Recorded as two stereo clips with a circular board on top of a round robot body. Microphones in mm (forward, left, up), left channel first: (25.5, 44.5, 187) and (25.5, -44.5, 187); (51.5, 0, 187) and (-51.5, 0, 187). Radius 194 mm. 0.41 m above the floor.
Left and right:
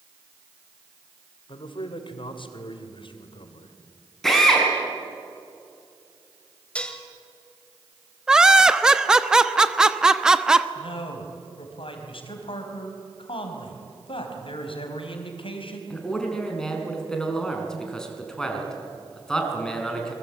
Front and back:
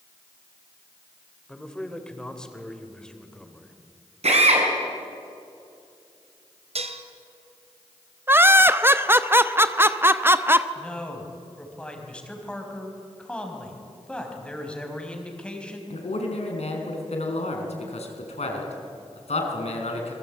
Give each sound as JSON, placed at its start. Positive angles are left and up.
{"t": 1.5, "sound": "a man speaking", "azimuth_deg": 85, "distance_m": 3.0}
{"t": 4.2, "sound": "a drill", "azimuth_deg": 175, "distance_m": 5.5}
{"t": 6.8, "sound": "dishes clattering", "azimuth_deg": 165, "distance_m": 2.0}
{"t": 8.3, "sound": "laughter", "azimuth_deg": -160, "distance_m": 1.3}
{"t": 10.8, "sound": "a man speaking", "azimuth_deg": 80, "distance_m": 4.0}
{"t": 15.9, "sound": "a man speaking", "azimuth_deg": 5, "distance_m": 5.0}